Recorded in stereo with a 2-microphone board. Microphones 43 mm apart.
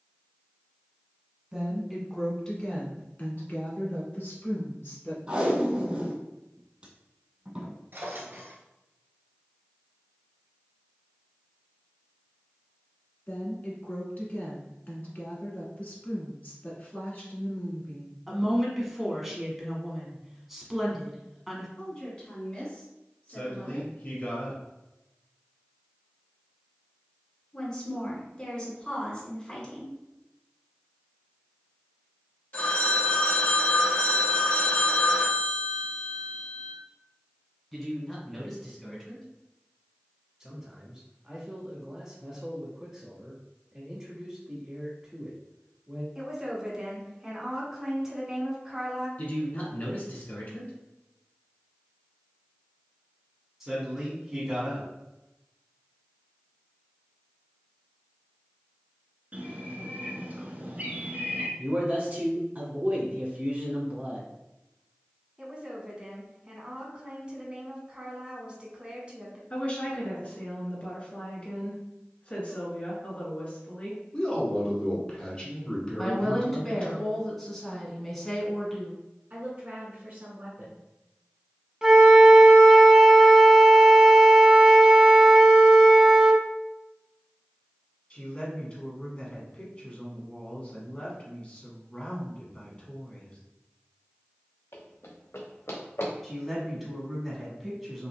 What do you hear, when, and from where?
1.5 s a woman speaking: 20° right (ahead or behind), 1.4 m; by 5.2 s 65° left (ahead or behind), 3 m
5.3 s tape being pulled: 25° right (ahead or behind), 1.5 m
7.9 s a drawer: 60° right (ahead or behind), 1.1 m
13.3 s a woman speaking: 45° left (ahead or behind), 1.6 m
18.3 s a woman speaking: 5° right (ahead or behind), 1.1 m
21.8 s a woman speaking: 25° left (ahead or behind), 1.8 m
23.3 s a man speaking: 45° left (ahead or behind), 1.7 m
27.5 s a woman speaking: 20° left (ahead or behind), 1.8 m
32.5 s a phone ringing: 40° left (ahead or behind), 1.7 m
37.7 s a man speaking: 5° left (ahead or behind), 1.4 m
40.4 s a man speaking: 10° right (ahead or behind), 1.0 m
46.1 s a woman speaking: 15° right (ahead or behind), 1.3 m
49.2 s a man speaking: 45° left (ahead or behind), 1.7 m
53.6 s a man speaking: 10° right (ahead or behind), 1.6 m
59.3 s a bird: 45° right (ahead or behind), 0.9 m
61.6 s a man speaking: 35° right (ahead or behind), 1.5 m
65.4 s a woman speaking: 25° right (ahead or behind), 1.1 m
69.5 s a woman speaking: 30° left (ahead or behind), 1.7 m
74.1 s a man speaking: 25° left (ahead or behind), 1.7 m
76.0 s a woman speaking: 5° left (ahead or behind), 1.4 m
79.3 s a woman speaking: 45° right (ahead or behind), 1.7 m
81.8 s a flute: 15° right (ahead or behind), 0.6 m
88.1 s a woman speaking: 30° left (ahead or behind), 1.3 m
94.7 s running footsteps: 80° left, 1.2 m; by 96.1 s 75° left (ahead or behind), 2 m
96.2 s a woman speaking: 5° right (ahead or behind), 1.0 m